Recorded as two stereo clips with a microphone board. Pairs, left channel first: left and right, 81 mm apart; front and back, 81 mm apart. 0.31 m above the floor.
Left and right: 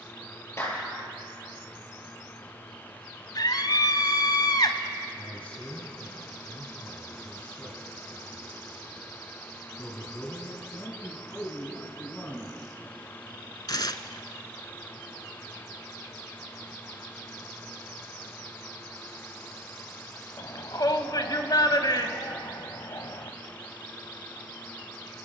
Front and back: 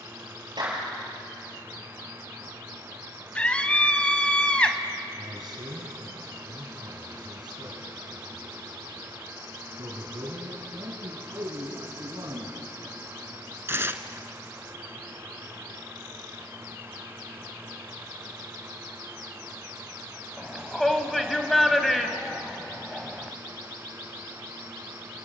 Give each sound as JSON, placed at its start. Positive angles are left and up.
{"t": 0.6, "sound": "a clap", "azimuth_deg": 145, "distance_m": 6.0}
{"t": 3.4, "sound": "a scream", "azimuth_deg": 75, "distance_m": 1.7}
{"t": 5.2, "sound": "a man speaking", "azimuth_deg": 160, "distance_m": 3.0}
{"t": 10.7, "sound": "a man speaking", "azimuth_deg": 155, "distance_m": 3.0}
{"t": 13.7, "sound": "tearing paper", "azimuth_deg": 120, "distance_m": 0.7}
{"t": 20.4, "sound": "a shout", "azimuth_deg": 90, "distance_m": 1.5}